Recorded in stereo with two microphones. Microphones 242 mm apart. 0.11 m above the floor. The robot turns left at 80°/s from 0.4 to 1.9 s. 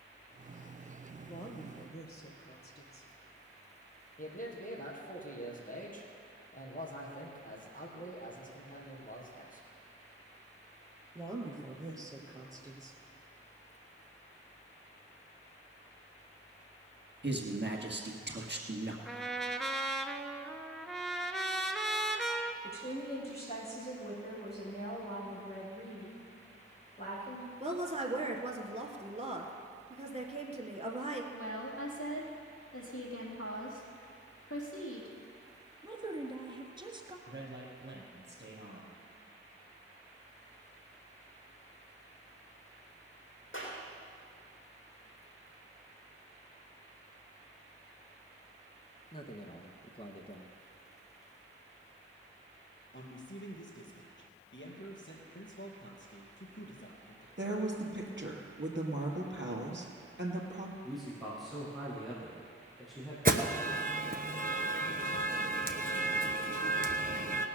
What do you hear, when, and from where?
1.3 s a woman speaking: straight behind, 2 m; by 3.1 s 130° left, 2 m
4.2 s a man speaking: 35° left (ahead or behind), 3 m
11.2 s a woman speaking: 15° right (ahead or behind), 2 m
17.2 s a man speaking: 45° right (ahead or behind), 2 m
19.1 s a trumpet: centre (ahead or behind), 0.9 m
22.6 s a woman speaking: 25° left (ahead or behind), 6 m
27.6 s a woman speaking: 25° right (ahead or behind), 1.4 m
31.3 s a woman speaking: 65° left (ahead or behind), 3.5 m
35.8 s a woman speaking: 20° right (ahead or behind), 1.3 m
37.3 s a man speaking: 45° right (ahead or behind), 3.5 m
43.5 s a clap: 55° left (ahead or behind), 5 m
49.1 s a man speaking: 25° left (ahead or behind), 1.1 m
52.9 s a man speaking: 50° left (ahead or behind), 2.5 m
57.4 s a woman speaking: 50° right (ahead or behind), 2.5 m
60.8 s a man speaking: centre (ahead or behind), 4.5 m
63.2 s an alarm: 40° right (ahead or behind), 0.9 m